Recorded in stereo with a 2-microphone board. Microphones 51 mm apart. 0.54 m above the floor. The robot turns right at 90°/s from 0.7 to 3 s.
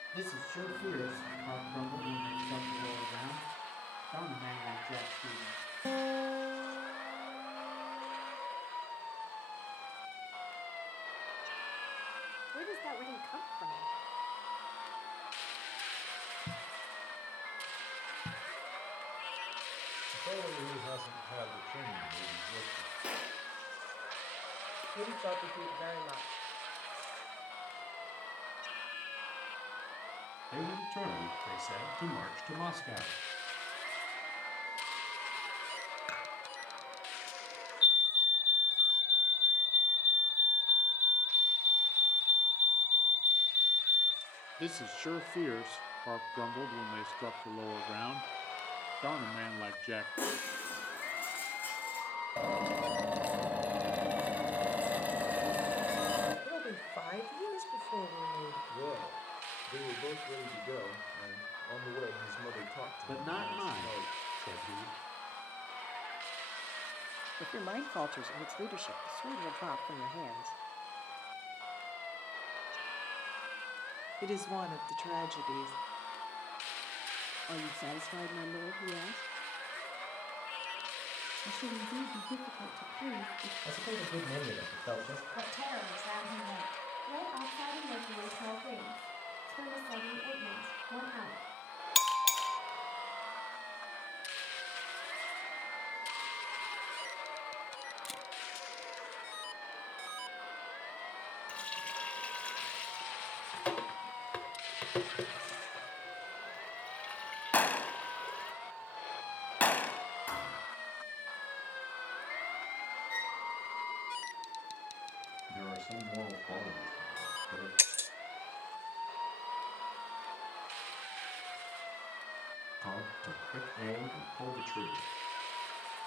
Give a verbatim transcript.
This is Joe Fierce, Pop Crumble remix of The Roll Around from the man like Jack Stevens. Where does that wording come from? Probably he hasn't had the training that he's listed. Really felt the heat very much. They were determined, they said, to march to Moscow. This is sure fierce, Park grumbled when they struck the lower ground. Darn a man like Jack. It'll be five years before we leave. Well, they were both ready to go, and on the way his mother talked to him. But not mine, said he. If your mind falters in its leadership, the sword will drop from your hands. It is one of the tragedies. Are you satisfied, my lord? He asked. I should indeed be difficult to please. I suppose a good many of them felt just. What terror sound he went. Red oxide of mercury, twelve grains. Spermaceti ointment, one ounce. There are some moral qualities that are called to quick aim and pull the trigger.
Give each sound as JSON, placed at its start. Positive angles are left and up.
{"t": 0.1, "sound": "a man speaking", "azimuth_deg": 60, "distance_m": 4.5}
{"t": 5.8, "sound": "a guitar", "side_deg": -55, "distance_m": 1.3}
{"t": 12.5, "sound": "a woman speaking", "side_deg": 55, "distance_m": 1.1}
{"t": 16.5, "sound": "a thud", "side_deg": -10, "distance_m": 1.6}
{"t": 20.1, "sound": "a man speaking", "side_deg": -70, "distance_m": 3.0}
{"t": 23.0, "sound": "a gunshot", "side_deg": -25, "distance_m": 2.5}
{"t": 24.9, "sound": "a woman speaking", "side_deg": -55, "distance_m": 2.0}
{"t": 30.5, "sound": "a man speaking", "side_deg": -5, "distance_m": 3.5}
{"t": 36.1, "sound": "dishes clattering", "side_deg": 40, "distance_m": 5.5}
{"t": 37.8, "sound": "a fire alarm", "side_deg": -25, "distance_m": 1.9}
{"t": 44.6, "sound": "a man speaking", "side_deg": -15, "distance_m": 0.7}
{"t": 50.2, "sound": "breaking glass", "side_deg": 40, "distance_m": 7.5}
{"t": 52.4, "sound": "a drill", "side_deg": -35, "distance_m": 1.8}
{"t": 56.5, "sound": "a woman speaking", "side_deg": 60, "distance_m": 1.7}
{"t": 58.7, "sound": "a man speaking", "side_deg": 60, "distance_m": 2.5}
{"t": 63.1, "sound": "a man speaking", "side_deg": -15, "distance_m": 1.7}
{"t": 67.4, "sound": "a man speaking", "side_deg": -20, "distance_m": 0.7}
{"t": 74.2, "sound": "a woman speaking", "side_deg": -10, "distance_m": 1.2}
{"t": 77.5, "sound": "a woman speaking", "side_deg": 15, "distance_m": 0.7}
{"t": 81.5, "sound": "a woman speaking", "side_deg": 0, "distance_m": 6.0}
{"t": 83.7, "sound": "a man speaking", "side_deg": 15, "distance_m": 2.5}
{"t": 85.3, "sound": "a woman speaking", "side_deg": -75, "distance_m": 4.0}
{"t": 87.1, "sound": "a woman speaking", "side_deg": -60, "distance_m": 4.5}
{"t": 92.0, "sound": "a bell", "side_deg": 5, "distance_m": 0.7}
{"t": 98.0, "sound": "a camera shutter", "side_deg": 0, "distance_m": 0.5}
{"t": 101.5, "sound": "a running tap", "side_deg": 25, "distance_m": 1.5}
{"t": 107.5, "sound": "a gunshot", "side_deg": 35, "distance_m": 0.8}
{"t": 110.3, "sound": "a thud", "side_deg": 35, "distance_m": 4.0}
{"t": 113.1, "sound": "a violin", "side_deg": 45, "distance_m": 3.0}
{"t": 115.5, "sound": "a man speaking", "side_deg": 15, "distance_m": 5.0}
{"t": 117.8, "sound": "breaking glass", "side_deg": -50, "distance_m": 0.6}
{"t": 122.8, "sound": "a man speaking", "side_deg": 15, "distance_m": 4.0}